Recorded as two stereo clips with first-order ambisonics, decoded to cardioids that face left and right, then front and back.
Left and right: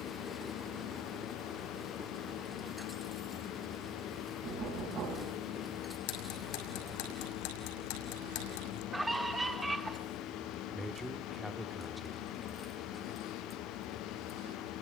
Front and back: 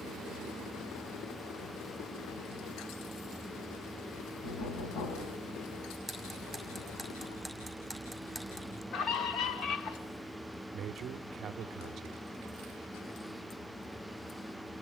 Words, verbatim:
Major Cavalcanti.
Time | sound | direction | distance
4.4 | knocking | 35° right | 4 m
6.1 | ticking | 85° left | 5.5 m
8.9 | a scream | 10° right | 1.5 m
10.7 | a man speaking | straight behind | 0.8 m